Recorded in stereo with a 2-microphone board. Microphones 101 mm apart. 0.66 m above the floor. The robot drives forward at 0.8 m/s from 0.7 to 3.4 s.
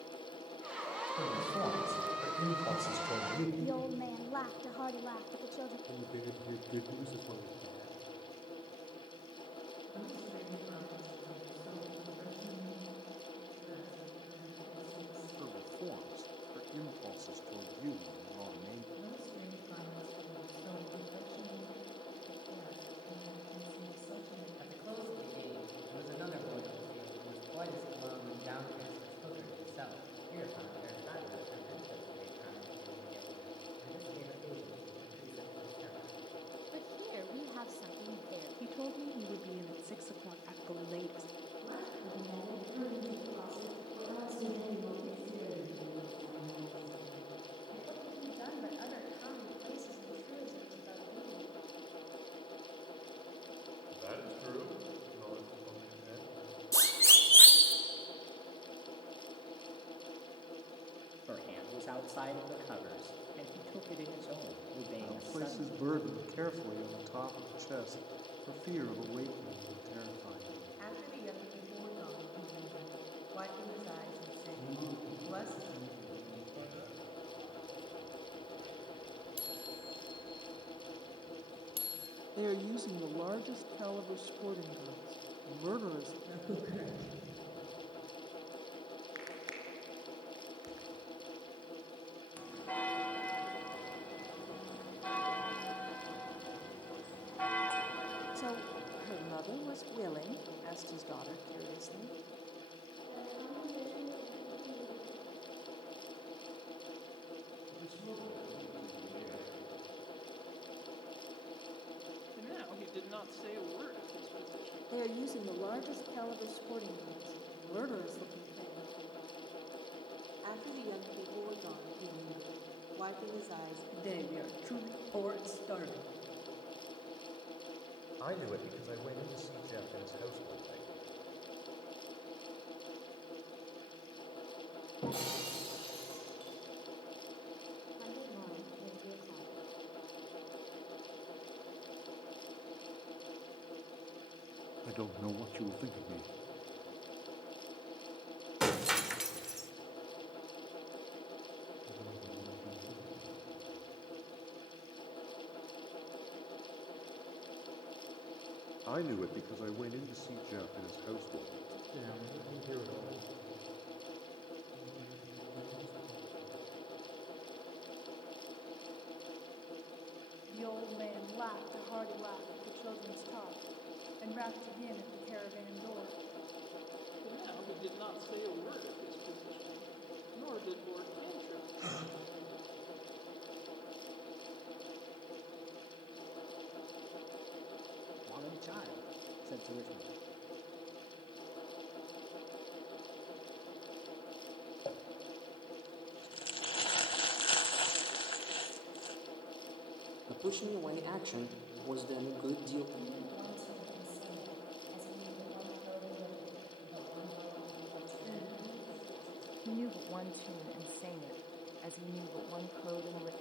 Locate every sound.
1.2 s a man speaking: 25° left (ahead or behind), 4.5 m; by 3.5 s 40° left (ahead or behind), 3 m
3.6 s a woman speaking: 35° left (ahead or behind), 0.8 m
5.9 s a man speaking: 55° left (ahead or behind), 1.4 m
9.9 s a woman speaking: 40° right (ahead or behind), 9.5 m
15.4 s a man speaking: 40° right (ahead or behind), 0.6 m
18.9 s a woman speaking: 45° left (ahead or behind), 3.5 m
24.6 s a man speaking: 25° right (ahead or behind), 4 m
30.3 s a man speaking: 20° left (ahead or behind), 3 m
36.7 s a woman speaking: 35° right (ahead or behind), 1.0 m
38.6 s a woman speaking: 10° right (ahead or behind), 0.9 m
41.6 s a woman speaking: 70° right (ahead or behind), 9.5 m
45.0 s a woman speaking: 60° right (ahead or behind), 4.5 m
47.9 s a woman speaking: 35° left (ahead or behind), 4 m
53.9 s a man speaking: 20° right (ahead or behind), 3.5 m
56.7 s a siren: 30° left (ahead or behind), 2 m; by 57.8 s 15° left (ahead or behind), 1.9 m
61.3 s a man speaking: centre (ahead or behind), 1.4 m
65.0 s a man speaking: 35° right (ahead or behind), 1.3 m
70.8 s a woman speaking: 10° left (ahead or behind), 3 m
74.5 s a man speaking: 75° left (ahead or behind), 5.5 m
76.6 s a bicycle bell: 65° right (ahead or behind), 2.5 m
82.4 s a woman speaking: 45° right (ahead or behind), 0.8 m
86.3 s a crack: 35° right (ahead or behind), 3.5 m
92.4 s a bell: 15° left (ahead or behind), 0.8 m
98.3 s a woman speaking: 30° left (ahead or behind), 1.1 m
103.1 s a woman speaking: 85° right, 9.5 m
107.7 s a man speaking: 70° left (ahead or behind), 9 m
112.4 s a woman speaking: centre (ahead or behind), 1.4 m
114.9 s a woman speaking: 35° left (ahead or behind), 1.6 m
120.4 s a woman speaking: 60° right (ahead or behind), 1.3 m
123.9 s a man speaking: 25° left (ahead or behind), 1.6 m
128.2 s a man speaking: 35° left (ahead or behind), 2 m
135.0 s breaking glass: 55° left (ahead or behind), 5.5 m
138.0 s a woman speaking: 45° left (ahead or behind), 2 m
144.8 s a man speaking: 20° right (ahead or behind), 0.7 m
148.6 s breaking glass: 5° right (ahead or behind), 1.2 m
151.9 s a man speaking: 20° right (ahead or behind), 9 m
158.9 s a man speaking: 35° left (ahead or behind), 0.8 m
161.7 s a man speaking: 45° right (ahead or behind), 1.9 m
164.7 s a man speaking: 70° right (ahead or behind), 3.5 m
170.5 s a woman speaking: 20° left (ahead or behind), 1.6 m
177.2 s a woman speaking: 55° left (ahead or behind), 1.8 m
181.8 s a gasp: 35° right (ahead or behind), 1.6 m
188.3 s a man speaking: 35° right (ahead or behind), 0.8 m
194.8 s crumpling: 60° left (ahead or behind), 0.8 m
200.3 s a man speaking: 50° right (ahead or behind), 1.3 m
202.9 s a woman speaking: 75° right (ahead or behind), 4 m
208.2 s a woman speaking: 25° left (ahead or behind), 8.5 m
209.7 s a woman speaking: 15° left (ahead or behind), 0.6 m